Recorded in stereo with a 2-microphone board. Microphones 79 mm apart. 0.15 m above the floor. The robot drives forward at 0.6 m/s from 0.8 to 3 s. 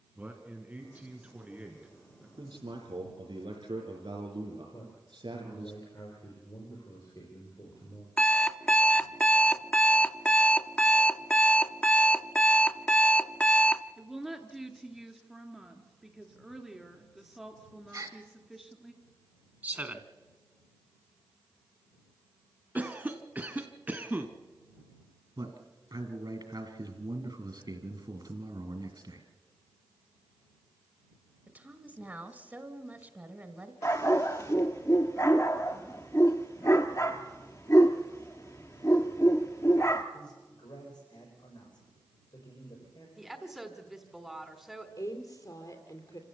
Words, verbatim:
But in eighteen twenty-eight, Prince Michael of the Electorate of Valleluna sat on his character's wonderful estate in Baltimore. It will not do to use for a month, because earlier the salts will not be sufficiently... Seven. But I will write out his wonderful escape in full tomorrow or next day. The Tom is now so much better and letting... The episodes of this ballade are so... Abe saw it and could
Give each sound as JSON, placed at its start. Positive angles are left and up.
{"t": 0.1, "sound": "a man speaking", "side_deg": -20, "distance_m": 2.0}
{"t": 2.4, "sound": "a man speaking", "side_deg": -75, "distance_m": 4.0}
{"t": 4.7, "sound": "a man speaking", "side_deg": 50, "distance_m": 4.0}
{"t": 8.2, "sound": "an alarm clock", "side_deg": 15, "distance_m": 0.5}
{"t": 14.0, "sound": "a woman speaking", "side_deg": -5, "distance_m": 2.0}
{"t": 17.9, "sound": "a gasp", "side_deg": -50, "distance_m": 1.3}
{"t": 19.6, "sound": "a man speaking", "side_deg": -20, "distance_m": 1.1}
{"t": 22.8, "sound": "a cough", "side_deg": -20, "distance_m": 1.1}
{"t": 25.4, "sound": "a man speaking", "side_deg": -55, "distance_m": 2.0}
{"t": 31.5, "sound": "a woman speaking", "side_deg": -20, "distance_m": 1.1}
{"t": 33.8, "sound": "a dog barking", "side_deg": 40, "distance_m": 1.1}
{"t": 40.1, "sound": "a man speaking", "side_deg": 60, "distance_m": 8.5}
{"t": 43.2, "sound": "a woman speaking", "side_deg": -5, "distance_m": 1.4}
{"t": 45.0, "sound": "a woman speaking", "side_deg": 50, "distance_m": 3.0}